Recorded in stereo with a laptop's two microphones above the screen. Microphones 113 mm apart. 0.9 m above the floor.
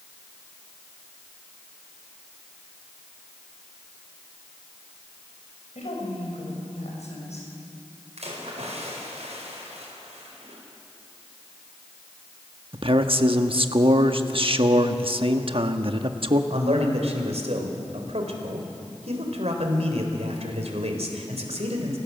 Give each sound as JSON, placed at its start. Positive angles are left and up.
{"t": 5.8, "sound": "a woman speaking", "side_deg": 75, "distance_m": 5.5}
{"t": 8.2, "sound": "a splash", "side_deg": -75, "distance_m": 4.5}
{"t": 12.7, "sound": "a man speaking", "side_deg": -50, "distance_m": 1.3}
{"t": 16.5, "sound": "a man speaking", "side_deg": -65, "distance_m": 3.5}